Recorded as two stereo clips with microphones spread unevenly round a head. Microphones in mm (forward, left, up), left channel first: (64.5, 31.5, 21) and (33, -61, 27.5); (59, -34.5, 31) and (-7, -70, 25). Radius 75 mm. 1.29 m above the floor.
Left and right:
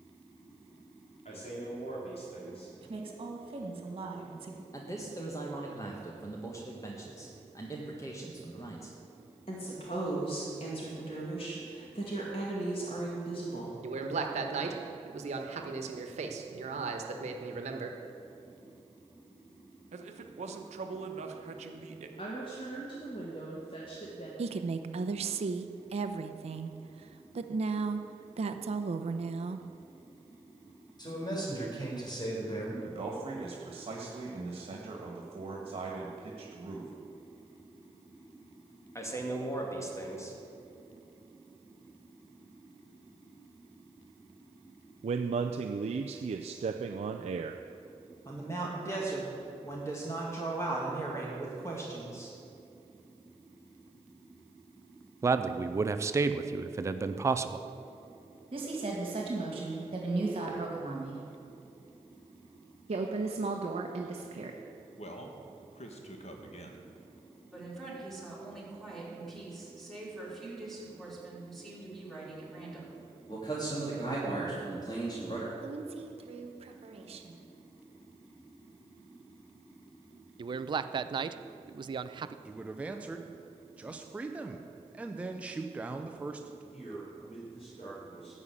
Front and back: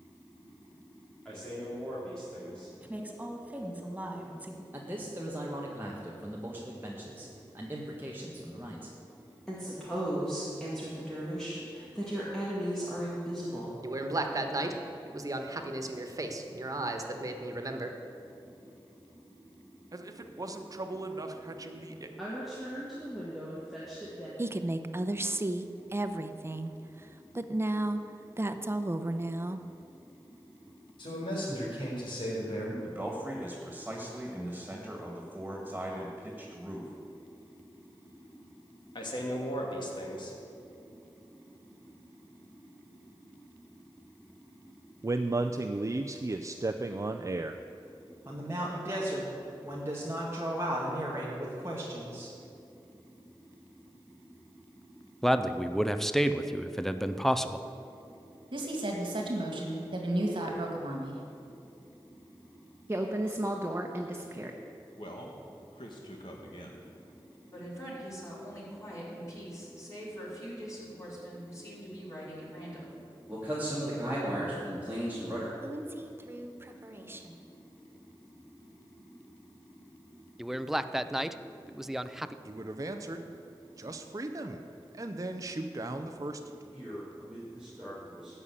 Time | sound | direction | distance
1.2 | a man speaking | 110° left | 3 m
2.8 | a woman speaking | 80° right | 1.9 m
4.7 | a man speaking | 135° left | 1.4 m
9.5 | a woman speaking | 115° left | 1.9 m
13.8 | a man speaking | 110° right | 1.3 m
19.9 | a man speaking | 110° right | 1.1 m
22.2 | a woman speaking | 120° left | 1.4 m
24.4 | a woman speaking | 90° right | 0.8 m
31.0 | a man speaking | 25° left | 4.5 m
32.8 | a man speaking | 80° right | 1.7 m
39.0 | a man speaking | 10° left | 2 m
45.0 | a man speaking | 105° right | 0.5 m
48.2 | a man speaking | 140° left | 1.7 m
55.2 | a man speaking | 65° right | 0.6 m
58.5 | a woman speaking | 160° right | 1.9 m
62.9 | a woman speaking | 85° right | 0.9 m
65.0 | a man speaking | 75° left | 1.5 m
67.5 | a woman speaking | 15° right | 4.5 m
73.3 | a man speaking | 130° left | 3 m
75.6 | a woman speaking | 95° right | 1.4 m
80.4 | a man speaking | 65° right | 0.5 m
82.5 | a man speaking | 170° left | 0.6 m
86.7 | a man speaking | 120° left | 4.5 m